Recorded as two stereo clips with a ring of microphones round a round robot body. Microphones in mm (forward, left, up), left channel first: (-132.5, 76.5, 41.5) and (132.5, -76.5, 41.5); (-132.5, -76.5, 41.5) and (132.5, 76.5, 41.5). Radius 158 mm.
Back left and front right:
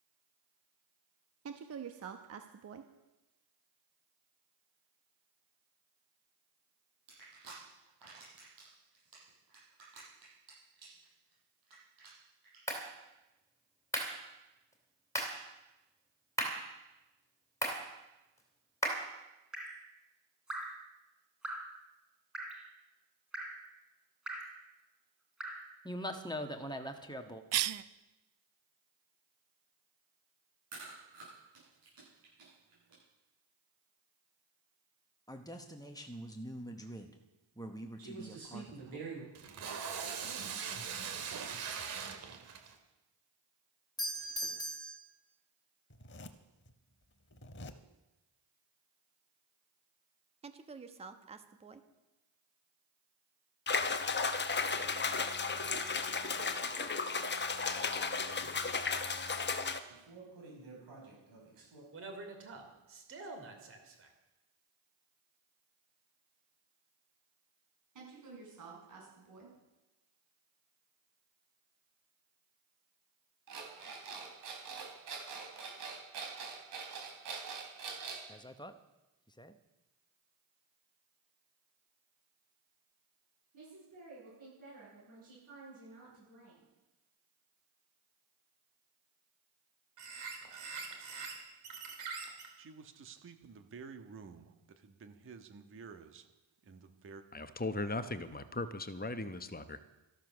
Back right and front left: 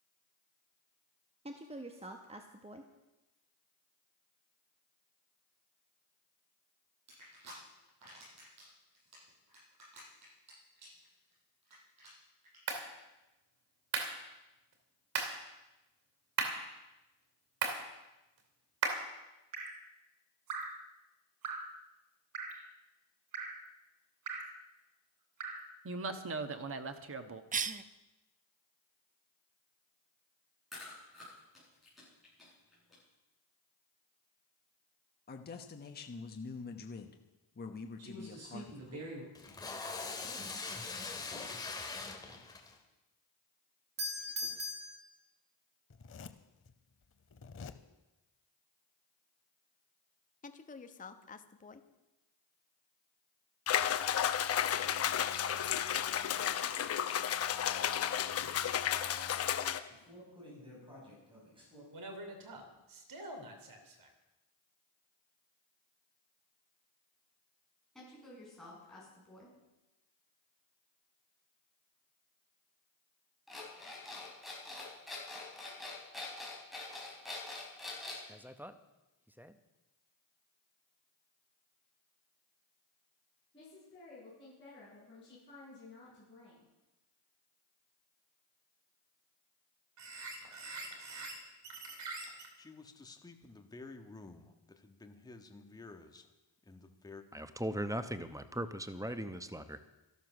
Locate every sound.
1.4 s a woman speaking: 35° right, 0.9 m
7.1 s crushing: 10° right, 8 m
12.7 s a clap: 70° left, 2.5 m
19.5 s dripping: 55° left, 1.9 m
25.9 s a woman speaking: 75° left, 0.9 m
27.5 s a cough: 25° right, 0.6 m
30.7 s chewing: 60° right, 9.5 m
35.3 s a man speaking: 145° right, 1.0 m
38.0 s a man speaking: 15° right, 9 m
39.4 s tape being pulled: 70° right, 1.7 m
44.0 s a doorbell: 75° left, 1.9 m
45.9 s a zipper: 175° right, 0.6 m
50.4 s a woman speaking: 95° right, 1.1 m
53.7 s a splash: 165° right, 0.8 m
59.9 s a man speaking: 45° right, 6.5 m
61.9 s a man speaking: 15° left, 3 m
68.0 s a woman speaking: 60° right, 6 m
73.5 s an alarm clock: 60° right, 3.5 m
78.3 s a man speaking: 105° left, 0.7 m
83.5 s a woman speaking: 75° right, 7.5 m
90.0 s a bird: 5° right, 2.5 m
92.6 s a man speaking: 75° right, 1.3 m
97.3 s a man speaking: 105° left, 0.7 m